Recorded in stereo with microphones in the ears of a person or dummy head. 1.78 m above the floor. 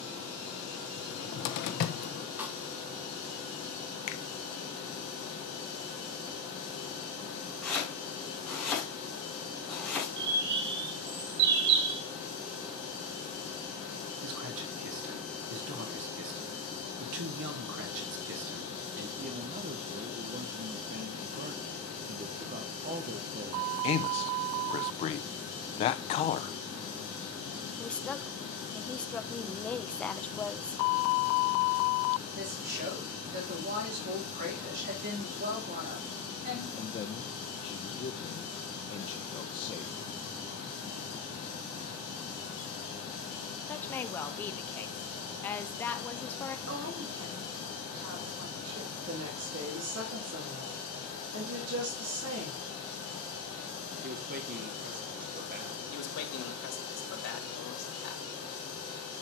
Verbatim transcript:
Amos, Chris breathed. That color. We snuggled, and he struck me many savage blows. This showed that the wise old crayfish had been well brought up. And, and then she was with him, and she felt safe. Such may well be the case, as that was his first home. The next day, he second someone, and did just the same. He was quaking on the precipice for that. He was quaking on the precipice for that.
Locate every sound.
1.0 s a cupboard door: 55° left (ahead or behind), 1.3 m
2.4 s a snare drum: 10° right (ahead or behind), 0.7 m
4.1 s a finger snap: 45° left (ahead or behind), 0.7 m
7.6 s chopping: centre (ahead or behind), 4 m
10.2 s a bird: 60° right (ahead or behind), 1.5 m
14.2 s a man speaking: 60° right (ahead or behind), 1.2 m
19.2 s a man speaking: 45° right (ahead or behind), 0.7 m
23.8 s a man speaking: 35° left (ahead or behind), 0.8 m
27.8 s a woman speaking: 15° left (ahead or behind), 0.7 m
32.4 s a woman speaking: 55° right (ahead or behind), 5 m
36.8 s a man speaking: 35° left (ahead or behind), 0.8 m
43.7 s a woman speaking: 15° left (ahead or behind), 1.0 m
46.7 s a woman speaking: 75° right (ahead or behind), 4 m
49.1 s a woman speaking: 80° right, 3 m
54.0 s a man speaking: 40° right (ahead or behind), 1.0 m
55.9 s a man speaking: 80° left, 3 m